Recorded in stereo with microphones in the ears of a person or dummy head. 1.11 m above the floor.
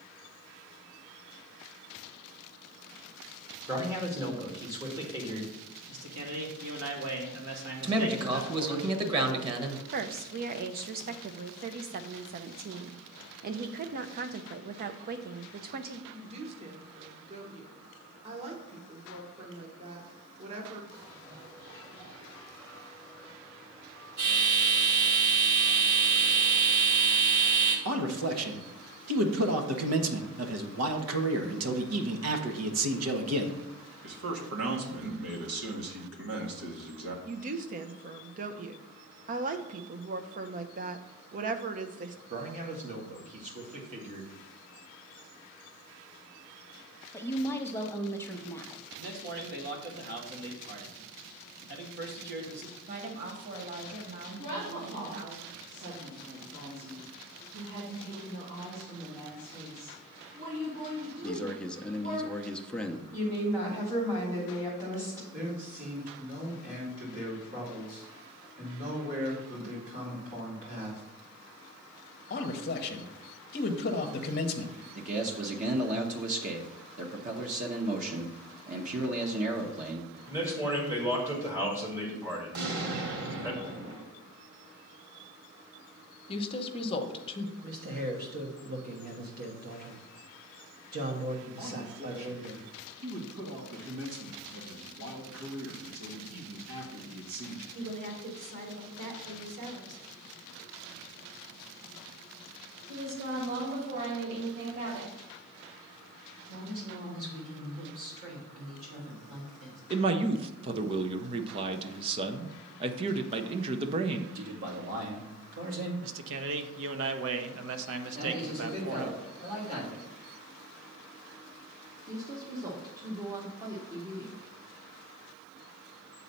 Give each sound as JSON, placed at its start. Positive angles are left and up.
{"t": 3.7, "sound": "a man speaking", "side_deg": -20, "distance_m": 1.4}
{"t": 5.9, "sound": "a man speaking", "side_deg": -75, "distance_m": 2.0}
{"t": 7.8, "sound": "a man speaking", "side_deg": -20, "distance_m": 1.2}
{"t": 9.9, "sound": "a woman speaking", "side_deg": -50, "distance_m": 0.5}
{"t": 16.1, "sound": "a woman speaking", "side_deg": -30, "distance_m": 1.1}
{"t": 20.9, "sound": "a bell", "side_deg": -80, "distance_m": 2.5}
{"t": 27.9, "sound": "a man speaking", "side_deg": -75, "distance_m": 1.0}
{"t": 34.0, "sound": "a man speaking", "side_deg": -75, "distance_m": 1.5}
{"t": 37.2, "sound": "a woman speaking", "side_deg": -40, "distance_m": 0.6}
{"t": 42.3, "sound": "a man speaking", "side_deg": -40, "distance_m": 1.6}
{"t": 47.1, "sound": "a woman speaking", "side_deg": 20, "distance_m": 0.8}
{"t": 49.0, "sound": "a man speaking", "side_deg": -55, "distance_m": 1.4}
{"t": 52.9, "sound": "a woman speaking", "side_deg": -45, "distance_m": 1.8}
{"t": 54.4, "sound": "a woman speaking", "side_deg": -50, "distance_m": 2.0}
{"t": 61.2, "sound": "a man speaking", "side_deg": 10, "distance_m": 0.6}
{"t": 63.1, "sound": "a woman speaking", "side_deg": -20, "distance_m": 3.0}
{"t": 65.3, "sound": "a man speaking", "side_deg": -60, "distance_m": 4.0}
{"t": 72.3, "sound": "a man speaking", "side_deg": 45, "distance_m": 0.8}
{"t": 75.0, "sound": "a man speaking", "side_deg": -35, "distance_m": 0.8}
{"t": 80.3, "sound": "a man speaking", "side_deg": -20, "distance_m": 1.9}
{"t": 82.5, "sound": "an explosion", "side_deg": -55, "distance_m": 1.9}
{"t": 86.3, "sound": "a woman speaking", "side_deg": 40, "distance_m": 0.8}
{"t": 87.6, "sound": "a man speaking", "side_deg": -55, "distance_m": 1.3}
{"t": 91.6, "sound": "a man speaking", "side_deg": -75, "distance_m": 2.0}
{"t": 97.7, "sound": "a woman speaking", "side_deg": -55, "distance_m": 2.0}
{"t": 102.9, "sound": "a woman speaking", "side_deg": -50, "distance_m": 2.0}
{"t": 106.5, "sound": "a woman speaking", "side_deg": -55, "distance_m": 3.0}
{"t": 109.9, "sound": "a man speaking", "side_deg": -25, "distance_m": 0.5}
{"t": 114.3, "sound": "a man speaking", "side_deg": -75, "distance_m": 2.0}
{"t": 116.0, "sound": "a man speaking", "side_deg": -65, "distance_m": 0.8}
{"t": 118.2, "sound": "a man speaking", "side_deg": -55, "distance_m": 4.0}
{"t": 122.1, "sound": "a woman speaking", "side_deg": -20, "distance_m": 1.2}